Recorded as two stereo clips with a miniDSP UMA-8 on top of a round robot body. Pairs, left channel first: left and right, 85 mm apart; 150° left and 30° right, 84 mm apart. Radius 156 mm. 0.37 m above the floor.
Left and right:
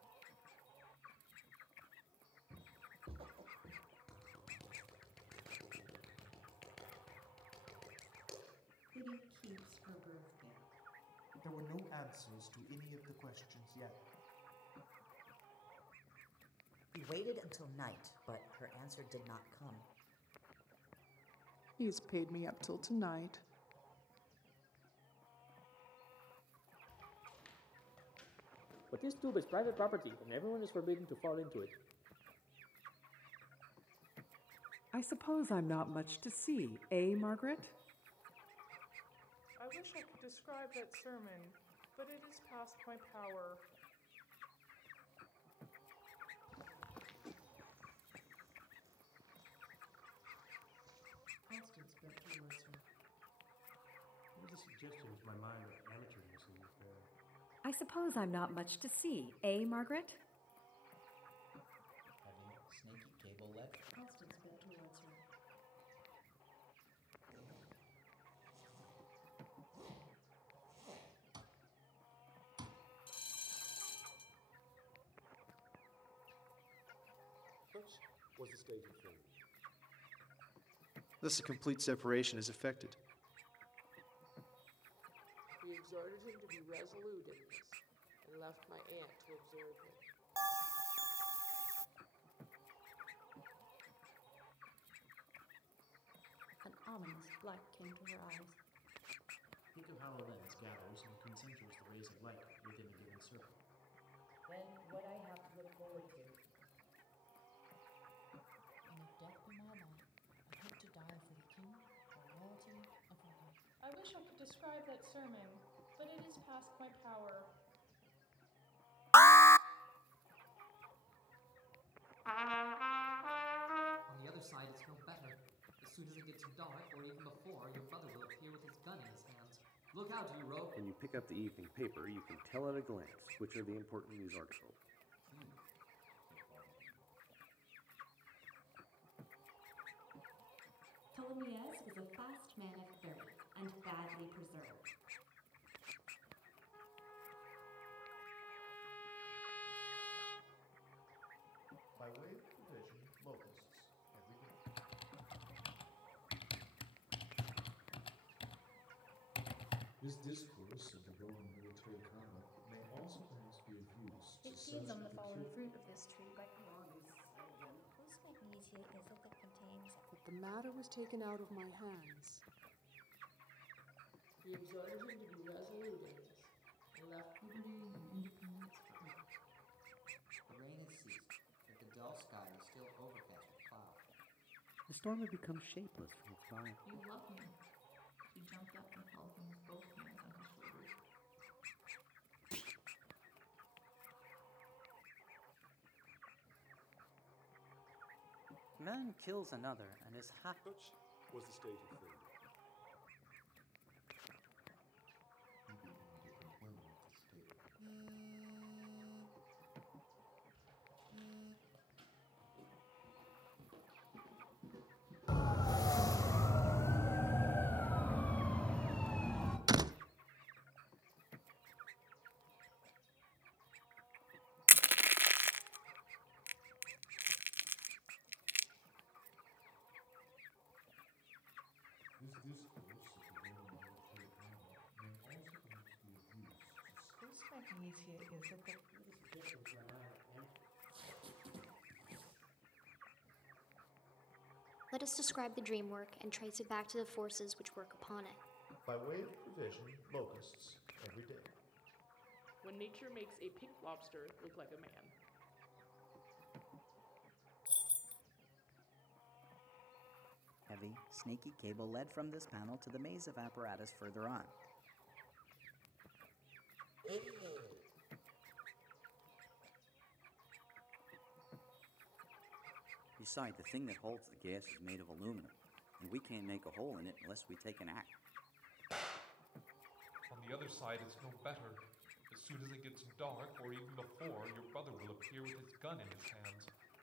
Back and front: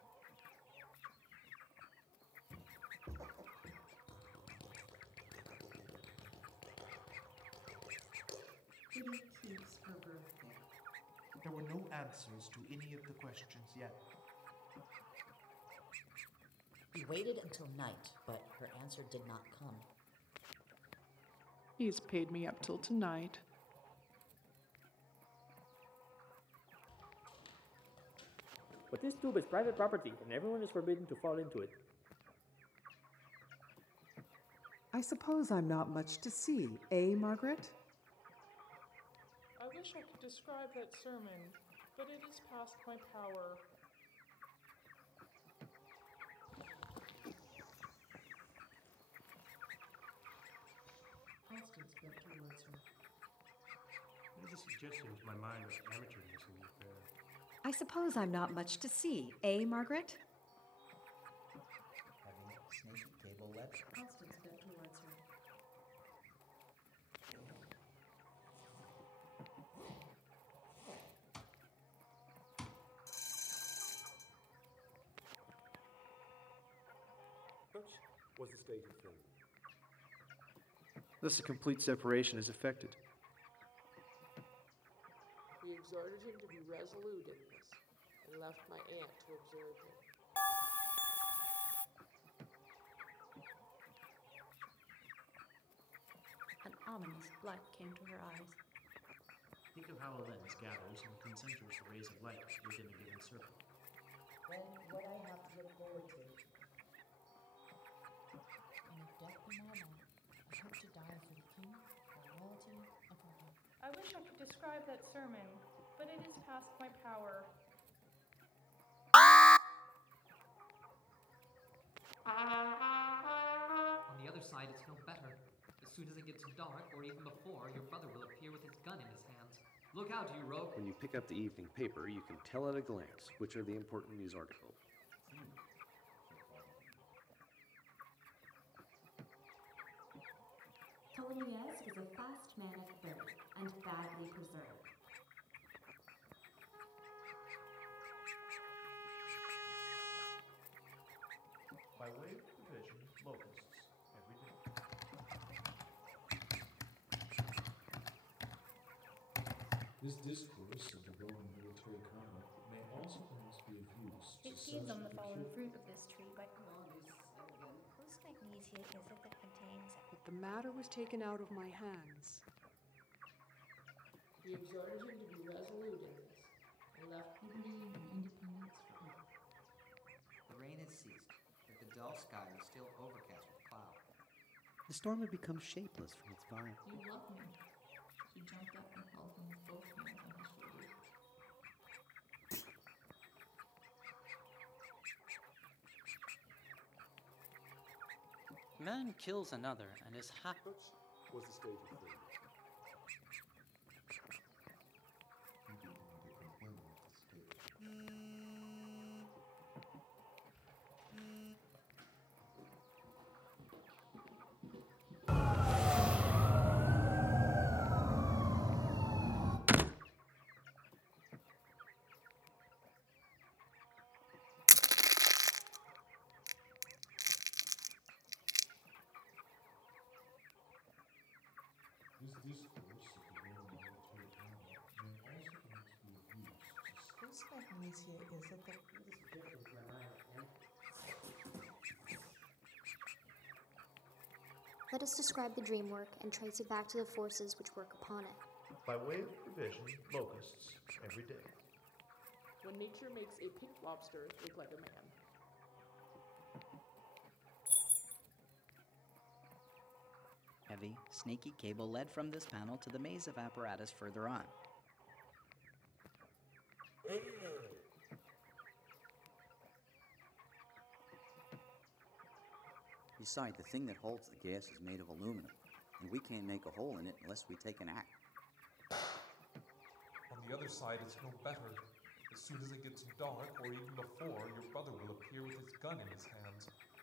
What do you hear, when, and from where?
2.5 s footsteps: 135° right, 0.6 m; by 4.0 s 75° right, 2.5 m
4.1 s a clap: 175° left, 9 m
8.9 s a woman speaking: 85° right, 6.5 m
11.4 s a man speaking: 50° left, 4 m
16.9 s a man speaking: 140° left, 1.7 m
21.8 s a woman speaking: 80° left, 1.1 m
26.9 s footsteps: 170° left, 6 m
28.9 s a man speaking: 90° left, 1.0 m
34.9 s a woman speaking: 140° left, 1.0 m
39.6 s a woman speaking: 145° left, 2.0 m
46.5 s footsteps: 125° left, 0.7 m; by 51.3 s 135° right, 4 m
51.5 s a woman speaking: 55° right, 5.5 m
54.4 s a man speaking: 65° left, 4.5 m
57.6 s a woman speaking: 90° left, 1.4 m
62.2 s a man speaking: 80° right, 3.5 m
63.9 s a woman speaking: 85° left, 7 m
67.3 s a zipper: 145° right, 8 m
71.3 s an alarm clock: 125° right, 2.5 m
73.1 s a bell: 95° left, 1.8 m
77.7 s a man speaking: 95° right, 1.9 m
81.2 s a man speaking: 5° left, 1.1 m
85.6 s a woman speaking: 60° right, 1.8 m
90.4 s a bell: 145° right, 0.6 m
96.6 s a woman speaking: 60° left, 1.8 m
99.8 s a man speaking: 65° left, 5 m
104.5 s a woman speaking: 160° right, 3.5 m
108.9 s a woman speaking: 120° left, 2.5 m
113.8 s a woman speaking: 100° right, 3.5 m
119.1 s an alarm: 80° left, 0.7 m
122.2 s a trumpet: 170° left, 2.5 m
124.1 s a man speaking: 135° right, 4.5 m
130.8 s a man speaking: 125° right, 1.3 m
135.2 s a man speaking: 90° right, 9 m
141.1 s a woman speaking: 70° right, 5.5 m
146.7 s a trumpet: 20° left, 2 m
152.0 s a man speaking: 60° left, 3.5 m
154.7 s typing on a keyboard: 100° left, 1.0 m
160.0 s a man speaking: 130° left, 8 m
164.4 s a woman speaking: 35° left, 3.5 m
166.6 s a man speaking: 155° left, 5 m
168.0 s a woman speaking: 70° left, 2.5 m
170.1 s a woman speaking: 110° right, 1.2 m
174.4 s a woman speaking: 125° left, 7 m
177.4 s a woman speaking: 35° right, 5 m
180.5 s a man speaking: 115° right, 4 m
184.9 s a man speaking: 55° left, 0.9 m
186.8 s a woman speaking: 165° left, 5 m
192.5 s a clunk: 160° left, 1.5 m
198.8 s a man speaking: 125° right, 1.1 m
200.7 s a man speaking: straight behind, 2 m
205.7 s a man speaking: 65° right, 5 m
207.8 s a phone buzzing: 120° right, 2.5 m
210.6 s footsteps: 115° right, 4.5 m; by 216.2 s 25° right, 5 m
215.3 s a siren: 60° left, 2.5 m; by 219.6 s 5° left, 3.5 m
219.7 s a door slam: 95° right, 0.6 m
224.7 s crushing: 35° right, 0.7 m
232.2 s a man speaking: 150° left, 4.5 m
237.2 s a woman speaking: 165° right, 2.5 m
238.9 s a man speaking: 80° right, 7.5 m
240.6 s tape being pulled: 95° right, 6.5 m
244.9 s a woman speaking: 5° left, 1.6 m
248.9 s a man speaking: 75° left, 2.5 m
252.6 s a woman speaking: 165° left, 2.0 m
257.7 s keys jangling: 85° left, 0.8 m
260.7 s a man speaking: 110° right, 0.9 m
267.0 s a blender: 100° right, 0.9 m
273.2 s a man speaking: 50° right, 1.0 m
278.9 s a gunshot: 175° right, 3 m
280.3 s a man speaking: 165° right, 3.5 m